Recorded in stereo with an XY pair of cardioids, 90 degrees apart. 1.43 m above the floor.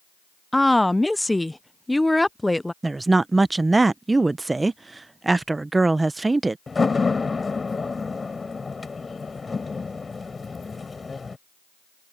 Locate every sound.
0.5 s a woman speaking: 10° left
2.8 s a woman speaking: 25° right
6.7 s a door slam: 30° left